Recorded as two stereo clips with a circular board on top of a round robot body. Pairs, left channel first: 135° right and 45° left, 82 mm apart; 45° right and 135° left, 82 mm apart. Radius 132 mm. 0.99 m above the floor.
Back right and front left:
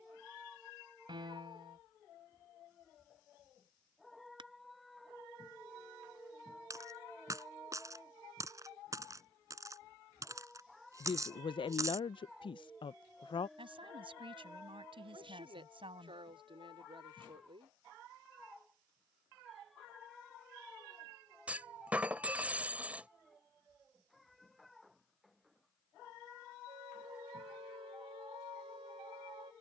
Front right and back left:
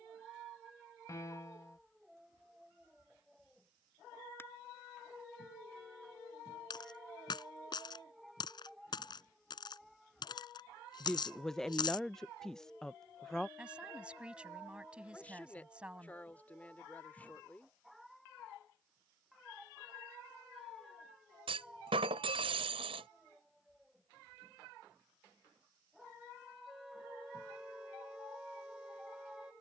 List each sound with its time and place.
1.1 s a piano: 10° left
4.4 s crushing: 20° left
6.7 s a dropped coin: 10° right
11.0 s a woman speaking: 130° right
13.6 s a woman speaking: 55° left
15.1 s a woman speaking: 30° left
21.5 s a clunk: 120° left
26.7 s a flute: 55° left